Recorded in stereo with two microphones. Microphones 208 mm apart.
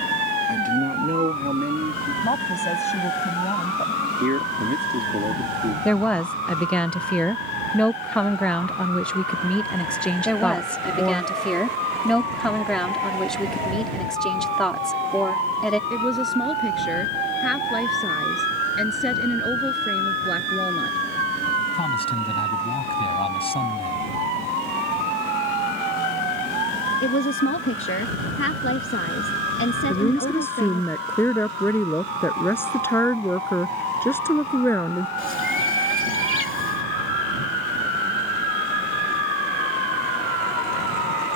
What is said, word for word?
I do not know how many. Multiple says she will come around, but here, amidst his beloved food. There was, I began to fear, no common ground on which we could meet and exchange there thoughts. There was, I began to fear, no common ground on which we could meet and exchange thoughts, or edit. It was a small picture, half life-size, and set in an oval frame of black walnut. I promised him that I would walk there on a Sunday. It was a small picture, half life-size, and set in an oval frame. The room's gonna assume that cleared-up, ready look that rests the tired worker just to look around and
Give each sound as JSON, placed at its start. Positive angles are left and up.
{"t": 0.5, "sound": "a man speaking", "side_deg": -40}
{"t": 2.2, "sound": "a woman speaking", "side_deg": 35}
{"t": 4.2, "sound": "a man speaking", "side_deg": -50}
{"t": 5.8, "sound": "a woman speaking", "side_deg": 5}
{"t": 10.2, "sound": "a woman speaking", "side_deg": 5}
{"t": 15.9, "sound": "a woman speaking", "side_deg": 0}
{"t": 21.7, "sound": "a man speaking", "side_deg": 25}
{"t": 27.0, "sound": "a woman speaking", "side_deg": 75}
{"t": 29.9, "sound": "a woman speaking", "side_deg": 10}
{"t": 35.2, "sound": "a bird", "side_deg": -75}